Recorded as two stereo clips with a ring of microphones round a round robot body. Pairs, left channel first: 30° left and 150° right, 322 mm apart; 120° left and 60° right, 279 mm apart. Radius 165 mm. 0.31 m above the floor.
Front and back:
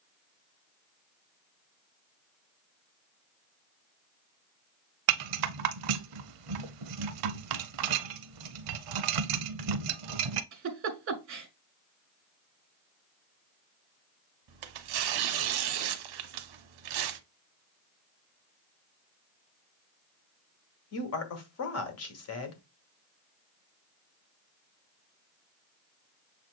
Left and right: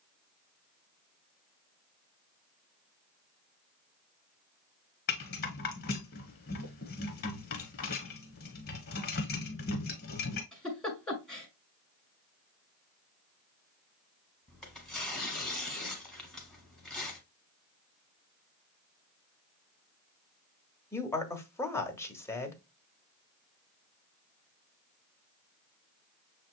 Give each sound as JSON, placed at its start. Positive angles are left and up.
{"t": 5.1, "sound": "a rattle", "azimuth_deg": -175, "distance_m": 0.7}
{"t": 10.5, "sound": "a giggle", "azimuth_deg": -155, "distance_m": 1.6}
{"t": 14.5, "sound": "tearing paper", "azimuth_deg": -150, "distance_m": 0.8}
{"t": 20.9, "sound": "a woman speaking", "azimuth_deg": 45, "distance_m": 1.6}